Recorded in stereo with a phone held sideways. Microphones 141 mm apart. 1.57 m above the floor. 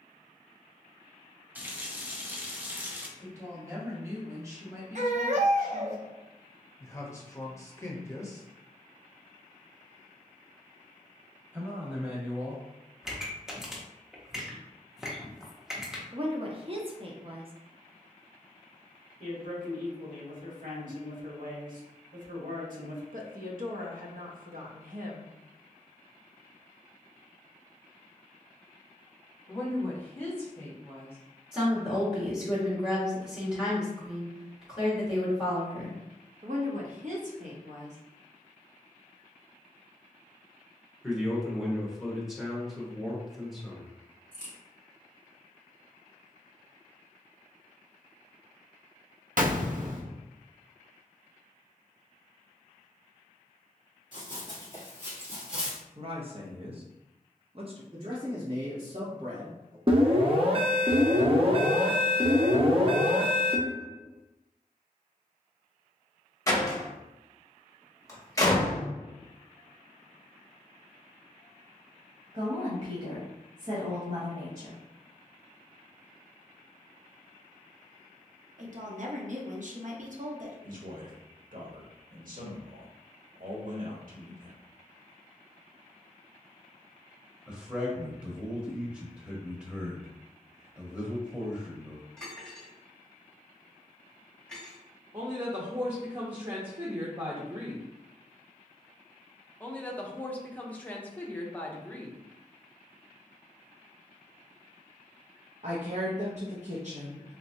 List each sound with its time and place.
1.6 s a running tap: 10° right (ahead or behind), 0.6 m
3.2 s a woman speaking: 20° right (ahead or behind), 1.2 m
5.0 s a baby crying: 55° right (ahead or behind), 0.6 m
6.8 s a man speaking: 20° left (ahead or behind), 0.8 m
11.5 s a man speaking: 15° right (ahead or behind), 0.8 m
13.0 s a pop: 5° right (ahead or behind), 0.7 m
16.1 s a woman speaking: 40° right (ahead or behind), 0.6 m
19.2 s a man speaking: 70° right (ahead or behind), 1.3 m
23.1 s a woman speaking: 75° right (ahead or behind), 0.7 m
29.5 s a woman speaking: 15° left (ahead or behind), 1.4 m
31.5 s a woman speaking: 5° right (ahead or behind), 1.4 m
36.4 s a woman speaking: 60° right (ahead or behind), 0.9 m
41.0 s a man speaking: centre (ahead or behind), 1.1 m
44.3 s a crack: 75° right (ahead or behind), 2.0 m
49.4 s a gunshot: 70° right (ahead or behind), 0.6 m
54.1 s running footsteps: 35° right (ahead or behind), 1.8 m; by 55.8 s 5° right (ahead or behind), 1.7 m
56.0 s a man speaking: 40° right (ahead or behind), 0.9 m
57.9 s a man speaking: 70° right (ahead or behind), 1.7 m
59.9 s an alarm: 40° right (ahead or behind), 0.6 m
66.5 s a door slam: 20° left (ahead or behind), 0.8 m
72.3 s a woman speaking: 50° right (ahead or behind), 1.1 m
78.6 s a woman speaking: 60° right (ahead or behind), 0.8 m
80.6 s a man speaking: 70° right (ahead or behind), 1.2 m
87.5 s a man speaking: 10° right (ahead or behind), 0.7 m
92.2 s cutlery clinking: 5° left (ahead or behind), 1.6 m
95.1 s a woman speaking: 35° right (ahead or behind), 0.6 m
99.6 s a woman speaking: 10° left (ahead or behind), 0.6 m
105.6 s a woman speaking: 55° right (ahead or behind), 0.6 m